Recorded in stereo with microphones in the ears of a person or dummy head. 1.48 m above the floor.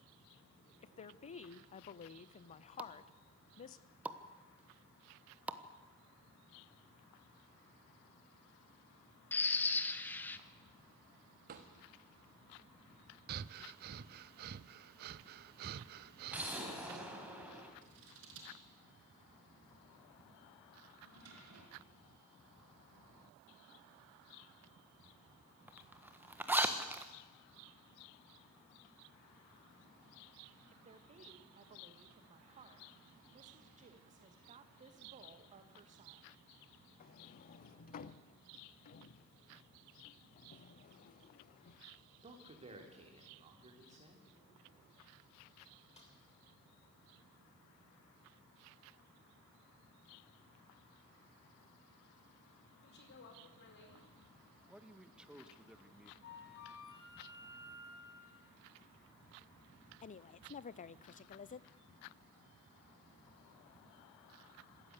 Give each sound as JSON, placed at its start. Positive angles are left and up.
{"t": 0.8, "sound": "a woman speaking", "side_deg": 35, "distance_m": 0.9}
{"t": 2.8, "sound": "a pop", "side_deg": -5, "distance_m": 1.0}
{"t": 9.3, "sound": "a bird", "side_deg": 15, "distance_m": 1.2}
{"t": 11.5, "sound": "a thud", "side_deg": -40, "distance_m": 1.1}
{"t": 13.3, "sound": "breathing", "side_deg": -50, "distance_m": 0.5}
{"t": 16.3, "sound": "an explosion", "side_deg": -10, "distance_m": 3.5}
{"t": 17.8, "sound": "scissors", "side_deg": -75, "distance_m": 5.0}
{"t": 21.0, "sound": "a drawer", "side_deg": -75, "distance_m": 5.0}
{"t": 25.7, "sound": "a zipper", "side_deg": -15, "distance_m": 1.4}
{"t": 30.7, "sound": "a woman speaking", "side_deg": -40, "distance_m": 1.9}
{"t": 37.0, "sound": "a sliding door", "side_deg": 45, "distance_m": 0.8}
{"t": 42.2, "sound": "a man speaking", "side_deg": -40, "distance_m": 3.5}
{"t": 46.0, "sound": "a snare drum", "side_deg": 35, "distance_m": 3.0}
{"t": 52.8, "sound": "a woman speaking", "side_deg": 60, "distance_m": 4.0}
{"t": 54.7, "sound": "a man speaking", "side_deg": -5, "distance_m": 1.2}
{"t": 56.2, "sound": "a flute", "side_deg": 60, "distance_m": 6.0}
{"t": 60.0, "sound": "a woman speaking", "side_deg": 35, "distance_m": 0.6}